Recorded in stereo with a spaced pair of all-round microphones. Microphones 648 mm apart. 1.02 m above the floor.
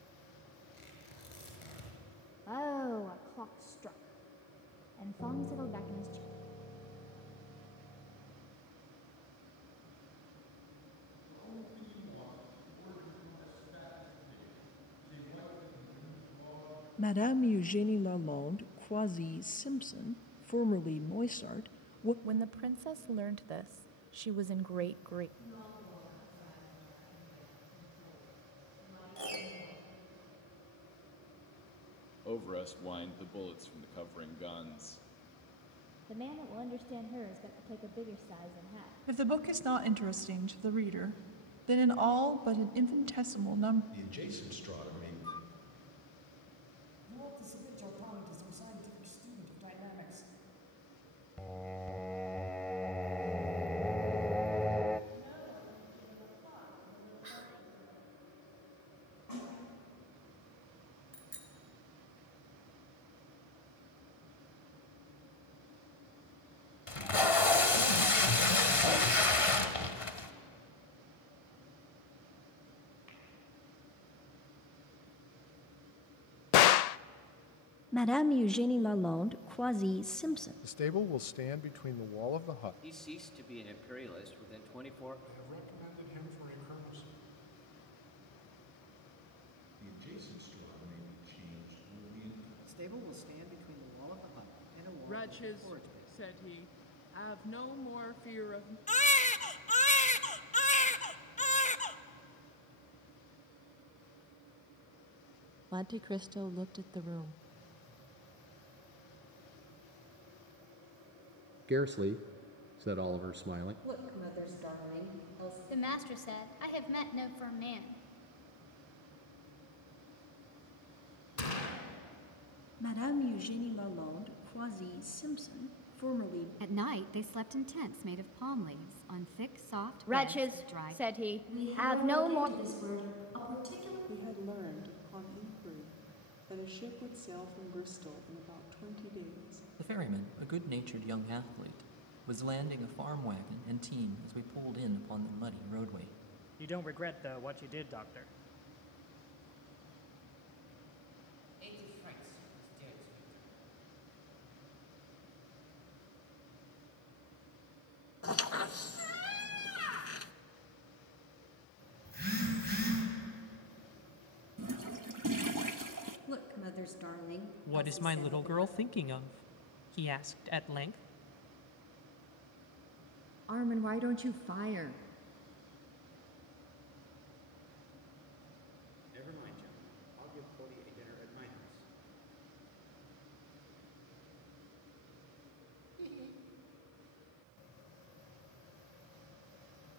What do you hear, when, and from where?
0.7 s tearing paper: 50° left (ahead or behind), 7.5 m
2.5 s a woman speaking: 5° left (ahead or behind), 0.8 m
5.2 s a piano: 15° left (ahead or behind), 3 m
11.3 s a man speaking: 20° left (ahead or behind), 6 m
17.0 s a woman speaking: 15° left (ahead or behind), 0.6 m
22.2 s a woman speaking: 70° right (ahead or behind), 0.7 m
25.4 s a woman speaking: 20° left (ahead or behind), 9.5 m
29.2 s a piano: 40° right (ahead or behind), 3 m
32.2 s a man speaking: 10° left (ahead or behind), 1.3 m
36.1 s a woman speaking: 10° right (ahead or behind), 1.4 m
39.1 s a woman speaking: 50° right (ahead or behind), 1.0 m
43.9 s a man speaking: 60° left (ahead or behind), 5 m
45.2 s a flute: 5° left (ahead or behind), 0.5 m
47.1 s a man speaking: 10° right (ahead or behind), 6 m
51.4 s singing: centre (ahead or behind), 0.8 m
55.1 s a woman speaking: 45° right (ahead or behind), 6 m
57.2 s whispering: 85° right, 1.3 m
59.3 s a snare drum: 70° left (ahead or behind), 10 m
61.1 s a bicycle bell: 75° right (ahead or behind), 3 m
66.9 s tape being pulled: 50° left (ahead or behind), 2 m
73.1 s tapping: 65° right (ahead or behind), 8 m
76.5 s a gunshot: 75° left (ahead or behind), 0.5 m
77.9 s a woman speaking: centre (ahead or behind), 0.6 m
80.6 s a man speaking: 60° left (ahead or behind), 0.7 m
82.8 s a man speaking: centre (ahead or behind), 2.5 m
85.2 s a man speaking: 50° left (ahead or behind), 4.5 m
89.8 s a man speaking: 15° right (ahead or behind), 7.5 m
92.6 s a man speaking: 25° right (ahead or behind), 2.5 m
95.1 s a woman speaking: 20° left (ahead or behind), 0.8 m
98.9 s a baby crying: 10° left (ahead or behind), 0.7 m
105.7 s a woman speaking: 5° right (ahead or behind), 0.5 m
111.7 s a man speaking: 20° right (ahead or behind), 0.7 m
113.8 s a woman speaking: 70° right (ahead or behind), 2.5 m
115.7 s a woman speaking: 65° left (ahead or behind), 1.4 m
121.4 s a gunshot: 75° left (ahead or behind), 3.5 m
122.8 s a woman speaking: 25° left (ahead or behind), 1.7 m
126.6 s a woman speaking: 35° right (ahead or behind), 0.8 m
130.1 s a woman speaking: 5° right (ahead or behind), 0.9 m
131.5 s a woman speaking: 20° right (ahead or behind), 9 m
134.1 s a woman speaking: 5° right (ahead or behind), 3 m
139.8 s a man speaking: 50° right (ahead or behind), 1.3 m
146.6 s a man speaking: 5° left (ahead or behind), 0.8 m
151.6 s a man speaking: 65° right (ahead or behind), 7 m
158.2 s a squeak: 25° left (ahead or behind), 0.6 m
162.1 s a phone buzzing: 15° right (ahead or behind), 6.5 m
164.6 s a toilet flushing: 30° right (ahead or behind), 1.1 m
166.3 s a woman speaking: 25° left (ahead or behind), 2 m
167.7 s a woman speaking: 40° left (ahead or behind), 0.6 m
173.5 s a woman speaking: 20° right (ahead or behind), 0.8 m
179.1 s a man speaking: 15° right (ahead or behind), 3.5 m
186.0 s laughter: 75° right (ahead or behind), 2.5 m